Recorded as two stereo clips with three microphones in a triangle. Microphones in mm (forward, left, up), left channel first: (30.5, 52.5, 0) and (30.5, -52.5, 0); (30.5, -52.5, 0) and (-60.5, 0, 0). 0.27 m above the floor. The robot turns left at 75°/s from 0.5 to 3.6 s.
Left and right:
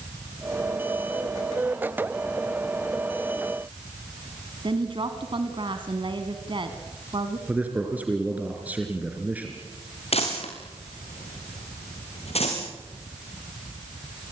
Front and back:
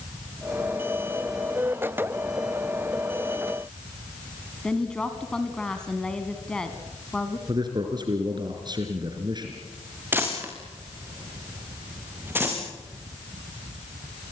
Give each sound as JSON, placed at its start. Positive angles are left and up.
{"t": 4.6, "sound": "a woman speaking", "azimuth_deg": -110, "distance_m": 2.0}
{"t": 7.5, "sound": "a man speaking", "azimuth_deg": -165, "distance_m": 3.0}
{"t": 10.1, "sound": "crumpling", "azimuth_deg": 80, "distance_m": 5.5}